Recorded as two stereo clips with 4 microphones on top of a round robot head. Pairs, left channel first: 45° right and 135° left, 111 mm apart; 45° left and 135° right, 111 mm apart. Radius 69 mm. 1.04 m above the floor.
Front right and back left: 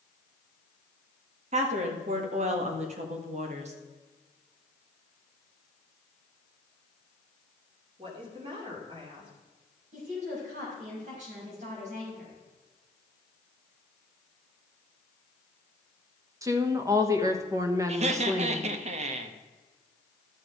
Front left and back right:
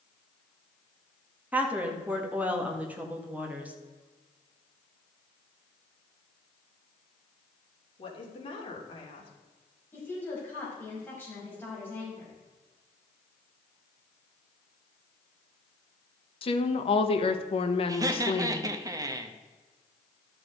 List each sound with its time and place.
1.5 s a woman speaking: 145° left, 1.9 m
8.0 s a woman speaking: 85° left, 2.5 m
9.9 s a woman speaking: 115° left, 5.5 m
16.4 s a woman speaking: 75° left, 1.2 m
17.9 s laughter: 165° left, 1.1 m